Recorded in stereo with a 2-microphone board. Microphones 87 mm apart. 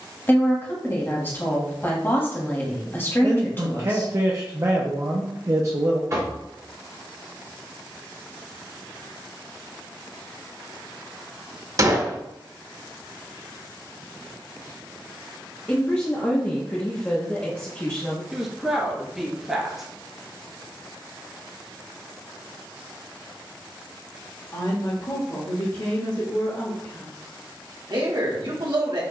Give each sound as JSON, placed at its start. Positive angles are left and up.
{"t": 0.3, "sound": "a woman speaking", "side_deg": 25, "distance_m": 1.1}
{"t": 3.2, "sound": "a man speaking", "side_deg": -35, "distance_m": 0.5}
{"t": 6.1, "sound": "knocking", "side_deg": -40, "distance_m": 1.2}
{"t": 11.8, "sound": "a gunshot", "side_deg": -40, "distance_m": 0.7}
{"t": 15.7, "sound": "a woman speaking", "side_deg": 20, "distance_m": 0.7}
{"t": 18.3, "sound": "a woman speaking", "side_deg": -5, "distance_m": 1.0}
{"t": 24.5, "sound": "a woman speaking", "side_deg": 40, "distance_m": 0.9}
{"t": 27.9, "sound": "a man speaking", "side_deg": -60, "distance_m": 1.2}